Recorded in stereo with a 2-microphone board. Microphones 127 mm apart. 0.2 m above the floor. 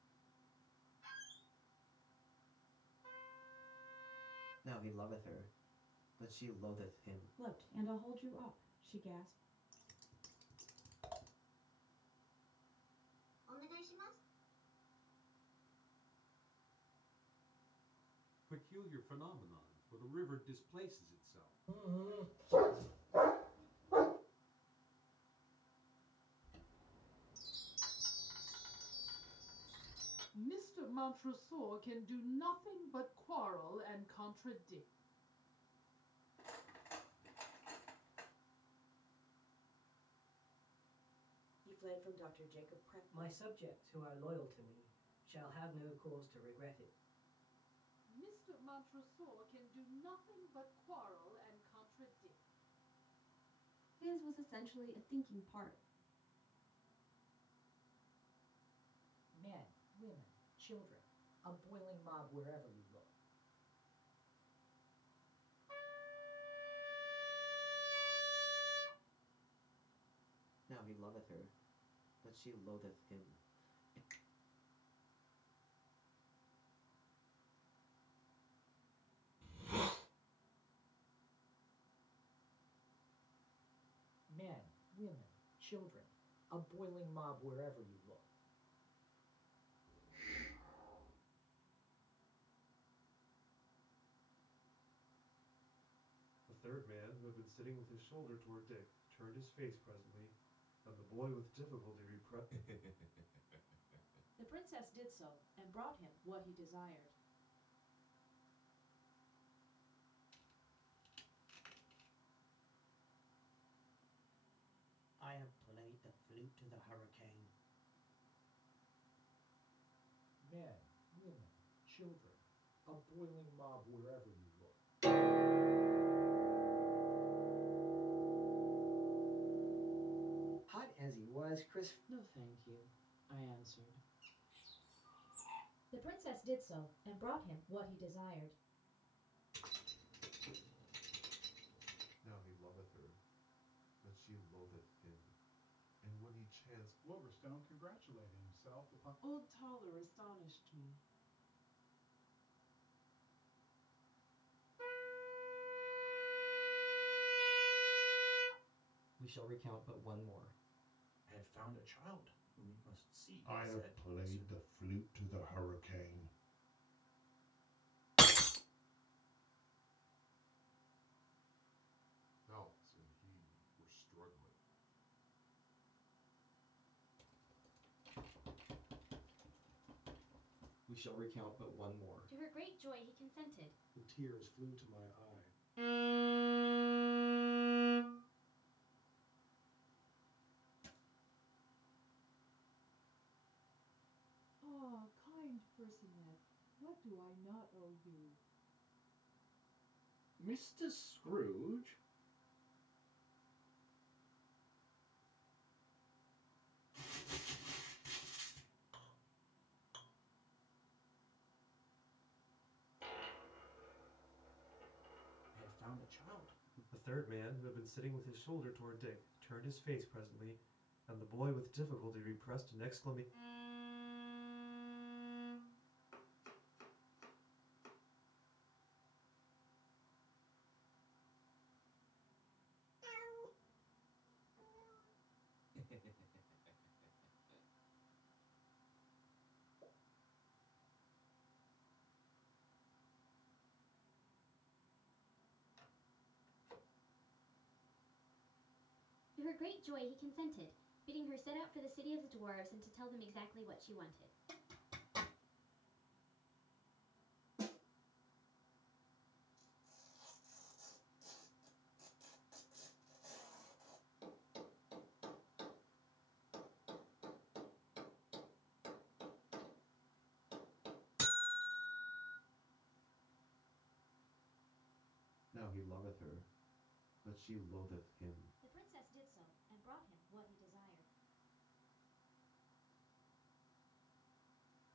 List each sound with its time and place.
1.0 s a squeak: 25° right (ahead or behind), 1.9 m
3.0 s a trumpet: 45° left (ahead or behind), 0.8 m
4.6 s a man speaking: 25° right (ahead or behind), 1.4 m
7.4 s a woman speaking: centre (ahead or behind), 1.1 m
9.7 s scissors: 15° right (ahead or behind), 0.5 m
13.5 s a woman speaking: 35° right (ahead or behind), 2 m
18.5 s a man speaking: 15° right (ahead or behind), 1.0 m
21.7 s a dog barking: 20° right (ahead or behind), 1.7 m
26.4 s a chime: 25° right (ahead or behind), 1.3 m
30.3 s a woman speaking: 30° left (ahead or behind), 1.2 m
36.4 s cutlery clinking: 15° left (ahead or behind), 0.6 m
41.6 s a woman speaking: 20° right (ahead or behind), 1.5 m
43.1 s a man speaking: 15° right (ahead or behind), 1.7 m
48.1 s a woman speaking: 20° right (ahead or behind), 1.6 m
54.0 s a woman speaking: 15° left (ahead or behind), 1.0 m
59.3 s a man speaking: 30° right (ahead or behind), 1.9 m
65.7 s a trumpet: 35° right (ahead or behind), 1.4 m
70.7 s a man speaking: centre (ahead or behind), 1.2 m
74.1 s a finger snap: 25° left (ahead or behind), 0.8 m
79.4 s a hiss: 15° right (ahead or behind), 1.2 m
84.3 s a man speaking: 10° right (ahead or behind), 1.3 m
89.9 s a hiss: 45° right (ahead or behind), 1.2 m
96.5 s a man speaking: 20° right (ahead or behind), 1.6 m
102.5 s laughter: 10° left (ahead or behind), 1.6 m
104.4 s a woman speaking: 20° right (ahead or behind), 2 m
110.3 s a crack: 10° left (ahead or behind), 1.0 m
115.2 s a man speaking: 5° left (ahead or behind), 1.1 m
120.4 s a man speaking: 50° right (ahead or behind), 2.5 m
125.0 s a piano: 25° right (ahead or behind), 2 m
130.7 s a man speaking: 15° right (ahead or behind), 1.4 m
132.1 s a woman speaking: 35° right (ahead or behind), 2.5 m
134.2 s a bird: 50° left (ahead or behind), 0.6 m
135.9 s a woman speaking: 45° left (ahead or behind), 1.5 m
139.5 s keys jangling: 30° right (ahead or behind), 0.9 m
142.2 s a man speaking: 20° right (ahead or behind), 1.7 m
147.0 s a man speaking: 15° right (ahead or behind), 2.5 m
149.2 s a woman speaking: 40° left (ahead or behind), 1.3 m
154.8 s a trumpet: 40° right (ahead or behind), 1.7 m
159.2 s a man speaking: 10° right (ahead or behind), 1.0 m
161.3 s a man speaking: centre (ahead or behind), 1.7 m
163.4 s a man speaking: 20° left (ahead or behind), 1.0 m
168.2 s breaking glass: 5° left (ahead or behind), 0.8 m
172.5 s a man speaking: 20° right (ahead or behind), 1.2 m
177.2 s a rattle: 50° right (ahead or behind), 1.3 m
180.9 s a man speaking: 35° right (ahead or behind), 1.5 m
182.3 s a woman speaking: 10° left (ahead or behind), 1.5 m
183.9 s a man speaking: 10° left (ahead or behind), 1.5 m
185.8 s a violin: 55° right (ahead or behind), 0.5 m
190.8 s a dropped coin: 55° left (ahead or behind), 1.3 m
194.6 s a woman speaking: 55° right (ahead or behind), 2.0 m
200.4 s a man speaking: 50° right (ahead or behind), 1.8 m
206.9 s crumpling: 25° left (ahead or behind), 1.3 m
208.9 s a clink: 45° right (ahead or behind), 1.2 m
213.0 s a dropped coin: 10° right (ahead or behind), 1.3 m
215.5 s a man speaking: 35° right (ahead or behind), 1.5 m
216.9 s a man speaking: 20° left (ahead or behind), 1.3 m
223.3 s a violin: 15° left (ahead or behind), 1.7 m
226.1 s chopping: 30° left (ahead or behind), 1.0 m
233.0 s a cat meowing: 30° right (ahead or behind), 0.6 m
235.8 s laughter: 30° right (ahead or behind), 2.5 m
239.8 s a pop: 20° right (ahead or behind), 0.9 m
245.8 s a microwave: 25° left (ahead or behind), 0.9 m
249.4 s a woman speaking: 25° left (ahead or behind), 1.7 m
254.5 s a zipper: 35° right (ahead or behind), 2 m
257.6 s a snare drum: 30° right (ahead or behind), 1.1 m
259.6 s tearing paper: 10° right (ahead or behind), 1.6 m
264.2 s a thud: 50° right (ahead or behind), 1.3 m
271.2 s a buzzer: 20° right (ahead or behind), 1.1 m
275.5 s a man speaking: 15° right (ahead or behind), 2.5 m
278.6 s a woman speaking: 30° right (ahead or behind), 2 m